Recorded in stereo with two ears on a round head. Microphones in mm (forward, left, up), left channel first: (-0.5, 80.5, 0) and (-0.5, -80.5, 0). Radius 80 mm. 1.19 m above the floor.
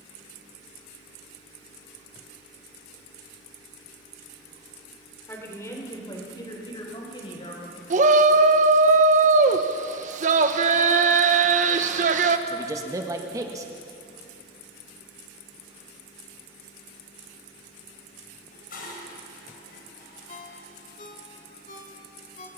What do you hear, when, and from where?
5.3 s a woman speaking: 15° left (ahead or behind), 3.5 m; by 7.8 s 35° left (ahead or behind), 5.5 m
7.9 s a shout: 45° right (ahead or behind), 1.4 m
12.5 s a man speaking: 20° right (ahead or behind), 1.7 m
18.5 s dishes clattering: 55° left (ahead or behind), 4 m
20.3 s a ringtone: 50° left (ahead or behind), 2.5 m